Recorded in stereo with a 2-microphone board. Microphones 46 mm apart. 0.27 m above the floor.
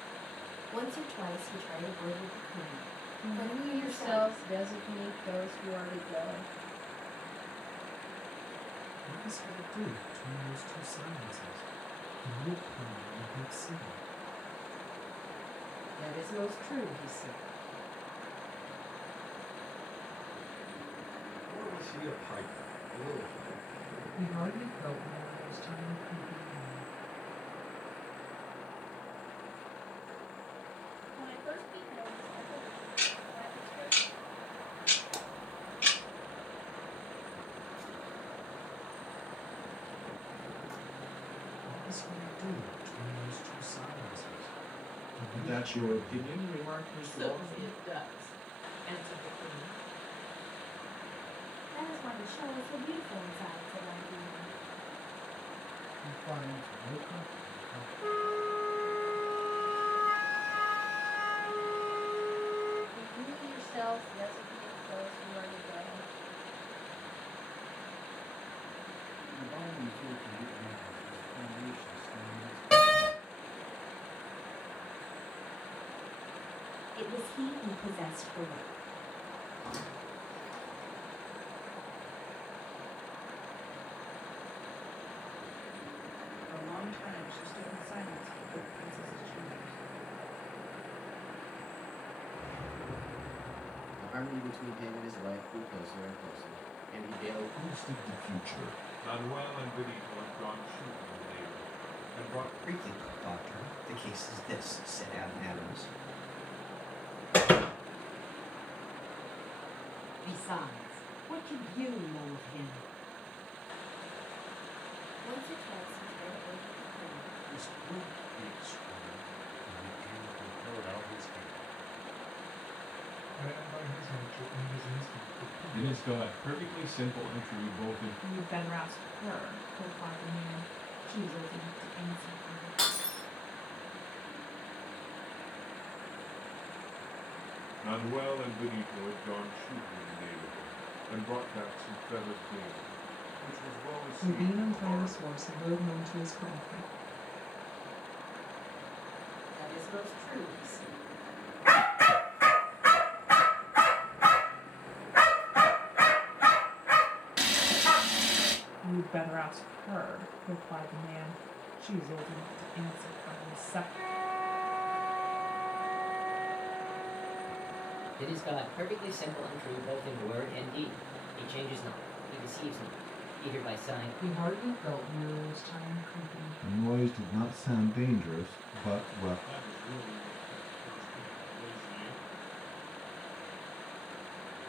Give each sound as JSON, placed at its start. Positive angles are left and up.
{"t": 0.7, "sound": "a woman speaking", "side_deg": 0, "distance_m": 1.5}
{"t": 3.2, "sound": "a woman speaking", "side_deg": -25, "distance_m": 1.1}
{"t": 9.1, "sound": "a man speaking", "side_deg": -10, "distance_m": 1.4}
{"t": 16.0, "sound": "a woman speaking", "side_deg": 20, "distance_m": 1.6}
{"t": 21.5, "sound": "a man speaking", "side_deg": 35, "distance_m": 2.5}
{"t": 24.2, "sound": "a woman speaking", "side_deg": 55, "distance_m": 2.0}
{"t": 31.1, "sound": "a woman speaking", "side_deg": 45, "distance_m": 2.0}
{"t": 33.0, "sound": "ticking", "side_deg": 40, "distance_m": 1.7}
{"t": 35.1, "sound": "a splash", "side_deg": -5, "distance_m": 0.7}
{"t": 41.7, "sound": "a man speaking", "side_deg": 30, "distance_m": 1.6}
{"t": 45.3, "sound": "a man speaking", "side_deg": -10, "distance_m": 1.6}
{"t": 47.0, "sound": "a woman speaking", "side_deg": 35, "distance_m": 2.5}
{"t": 51.7, "sound": "a woman speaking", "side_deg": 60, "distance_m": 1.7}
{"t": 56.0, "sound": "a man speaking", "side_deg": 0, "distance_m": 1.5}
{"t": 58.0, "sound": "a flute", "side_deg": 30, "distance_m": 1.0}
{"t": 62.9, "sound": "a woman speaking", "side_deg": -25, "distance_m": 1.2}
{"t": 69.3, "sound": "a man speaking", "side_deg": -30, "distance_m": 1.6}
{"t": 72.7, "sound": "a door slam", "side_deg": 20, "distance_m": 0.7}
{"t": 77.0, "sound": "a woman speaking", "side_deg": 10, "distance_m": 1.0}
{"t": 79.6, "sound": "a squeak", "side_deg": 15, "distance_m": 1.2}
{"t": 86.5, "sound": "a woman speaking", "side_deg": 35, "distance_m": 2.5}
{"t": 92.3, "sound": "a whoosh", "side_deg": 80, "distance_m": 1.0}
{"t": 94.0, "sound": "a man speaking", "side_deg": -15, "distance_m": 1.1}
{"t": 97.5, "sound": "a man speaking", "side_deg": 50, "distance_m": 2.5}
{"t": 99.0, "sound": "a man speaking", "side_deg": 15, "distance_m": 1.6}
{"t": 102.7, "sound": "a man speaking", "side_deg": 10, "distance_m": 1.2}
{"t": 107.3, "sound": "a door slam", "side_deg": 40, "distance_m": 2.0}
{"t": 110.2, "sound": "a woman speaking", "side_deg": 40, "distance_m": 2.5}
{"t": 115.2, "sound": "a woman speaking", "side_deg": 60, "distance_m": 2.0}
{"t": 117.5, "sound": "a man speaking", "side_deg": 10, "distance_m": 0.9}
{"t": 123.4, "sound": "a man speaking", "side_deg": 35, "distance_m": 2.5}
{"t": 125.7, "sound": "a man speaking", "side_deg": 35, "distance_m": 2.5}
{"t": 128.2, "sound": "a woman speaking", "side_deg": 40, "distance_m": 1.4}
{"t": 132.8, "sound": "breaking glass", "side_deg": 10, "distance_m": 1.0}
{"t": 137.8, "sound": "a man speaking", "side_deg": 50, "distance_m": 1.6}
{"t": 144.2, "sound": "a woman speaking", "side_deg": -15, "distance_m": 1.2}
{"t": 149.5, "sound": "a woman speaking", "side_deg": 50, "distance_m": 1.9}
{"t": 151.7, "sound": "a dog barking", "side_deg": 80, "distance_m": 1.1}
{"t": 157.4, "sound": "a camera shutter", "side_deg": -15, "distance_m": 1.3}
{"t": 158.8, "sound": "a woman speaking", "side_deg": -35, "distance_m": 1.1}
{"t": 163.9, "sound": "a flute", "side_deg": -45, "distance_m": 1.1}
{"t": 168.2, "sound": "a man speaking", "side_deg": 35, "distance_m": 1.5}
{"t": 174.2, "sound": "a woman speaking", "side_deg": 55, "distance_m": 2.0}
{"t": 176.6, "sound": "a man speaking", "side_deg": 5, "distance_m": 1.3}
{"t": 179.4, "sound": "a man speaking", "side_deg": -5, "distance_m": 1.8}